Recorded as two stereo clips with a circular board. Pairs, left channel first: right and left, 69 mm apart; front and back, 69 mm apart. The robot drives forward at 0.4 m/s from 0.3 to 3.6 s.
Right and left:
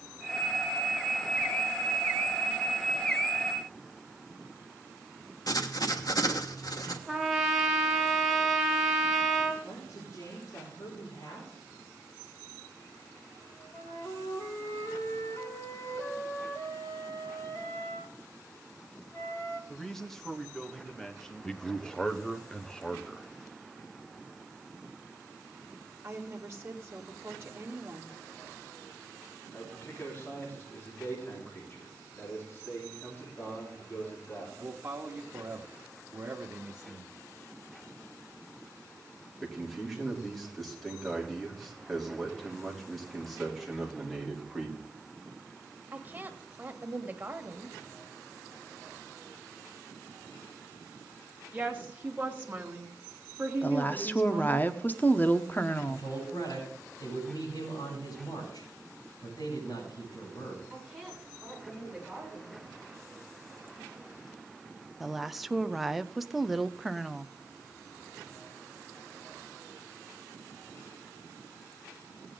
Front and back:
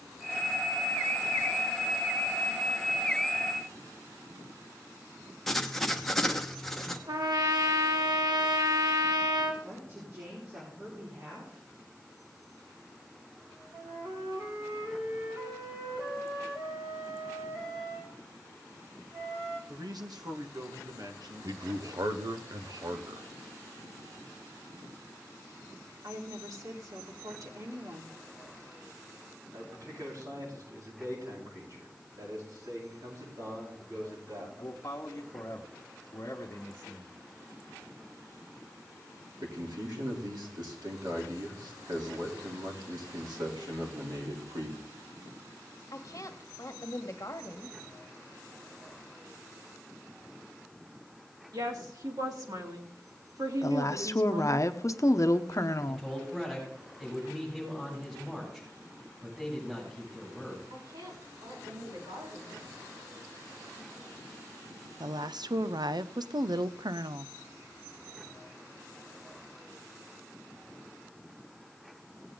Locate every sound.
5.5 s writing: 85° right, 1.2 m
7.1 s a trumpet: straight behind, 1.7 m
9.6 s a woman speaking: 130° right, 4.5 m
13.7 s a flute: 130° right, 2.5 m
19.7 s a man speaking: 175° right, 1.5 m
21.4 s a man speaking: 170° right, 0.9 m
26.0 s a woman speaking: 145° left, 2 m
29.5 s a man speaking: 150° right, 9.5 m
34.6 s a man speaking: 45° left, 1.1 m
39.4 s a man speaking: straight behind, 3.5 m
45.9 s a woman speaking: 30° left, 1.3 m
51.5 s a woman speaking: 155° left, 2.5 m
53.6 s a woman speaking: 30° right, 0.8 m
55.9 s a man speaking: 100° right, 6 m
60.7 s a woman speaking: straight behind, 7.5 m
65.0 s a woman speaking: straight behind, 0.5 m